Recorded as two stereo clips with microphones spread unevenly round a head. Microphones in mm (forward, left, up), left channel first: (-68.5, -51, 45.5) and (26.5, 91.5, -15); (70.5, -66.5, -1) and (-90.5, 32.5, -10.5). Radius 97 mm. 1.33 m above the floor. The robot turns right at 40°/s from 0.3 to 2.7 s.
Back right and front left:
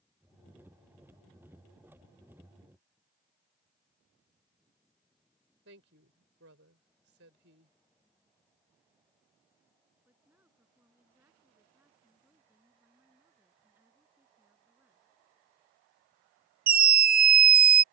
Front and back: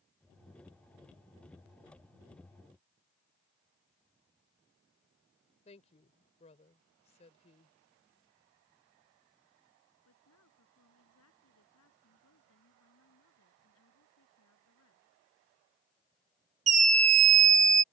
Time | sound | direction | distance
5.7 | a woman speaking | 30° left | ?
10.1 | a woman speaking | 25° right | ?
16.7 | a scream | 90° left | ?